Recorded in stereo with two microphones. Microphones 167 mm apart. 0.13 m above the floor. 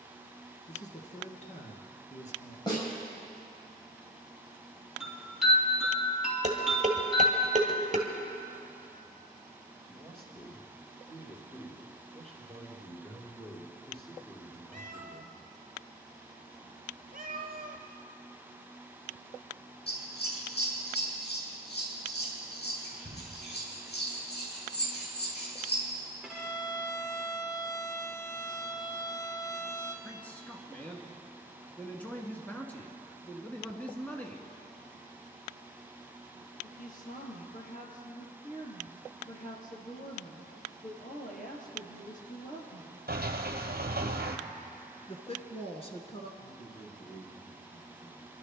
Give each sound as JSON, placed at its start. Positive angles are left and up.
{"t": 0.7, "sound": "a man speaking", "side_deg": 45, "distance_m": 2.5}
{"t": 2.7, "sound": "a snare drum", "side_deg": 30, "distance_m": 5.5}
{"t": 5.0, "sound": "a chime", "side_deg": -5, "distance_m": 3.5}
{"t": 6.4, "sound": "dishes clattering", "side_deg": -45, "distance_m": 1.9}
{"t": 9.9, "sound": "a man speaking", "side_deg": 5, "distance_m": 3.5}
{"t": 14.7, "sound": "a cat meowing", "side_deg": -55, "distance_m": 1.3}
{"t": 19.9, "sound": "scissors", "side_deg": 80, "distance_m": 4.0}
{"t": 26.2, "sound": "a violin", "side_deg": 0, "distance_m": 2.0}
{"t": 30.0, "sound": "a man speaking", "side_deg": 10, "distance_m": 1.6}
{"t": 36.6, "sound": "a woman speaking", "side_deg": 50, "distance_m": 3.0}
{"t": 43.1, "sound": "a sliding door", "side_deg": -65, "distance_m": 1.2}
{"t": 45.1, "sound": "a woman speaking", "side_deg": 35, "distance_m": 1.3}
{"t": 46.4, "sound": "a man speaking", "side_deg": 70, "distance_m": 5.5}